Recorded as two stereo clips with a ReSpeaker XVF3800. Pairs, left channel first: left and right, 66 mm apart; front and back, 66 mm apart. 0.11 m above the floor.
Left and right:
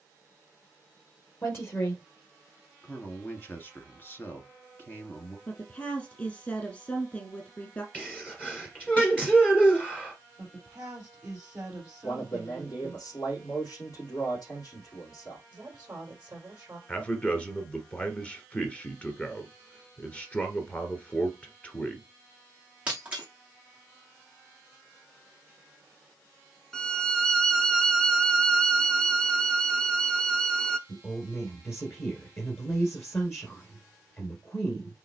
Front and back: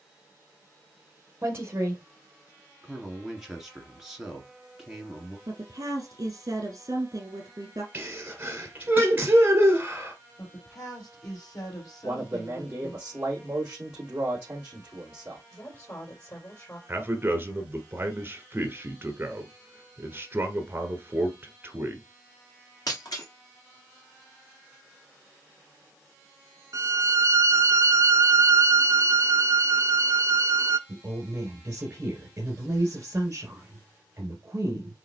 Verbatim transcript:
twenty-three. Colonel Winchester himself came among... But the past is said of something with regard... But the past is said of something... One of the men gave a slight motion to draw attention to himself. Zeb saw that several sharp... Half a dozen of the finest fish he took out and strung upon a forked twig. The old man disappeared in a blaze of sunshine, and the queen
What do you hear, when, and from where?
1.4 s a woman speaking: 135° left, 3 m
2.8 s a man speaking: 100° left, 1.9 m
5.5 s a woman speaking: 150° left, 2.5 m
7.9 s a sneeze: 140° left, 2.0 m
10.4 s a woman speaking: 25° right, 4.5 m
12.0 s a man speaking: 115° left, 3.5 m
15.5 s a woman speaking: 30° right, 4 m
16.9 s a man speaking: 150° left, 1.5 m
22.9 s breaking glass: 20° right, 3 m
26.7 s a violin: 175° left, 0.6 m
30.9 s a woman speaking: 135° left, 2.5 m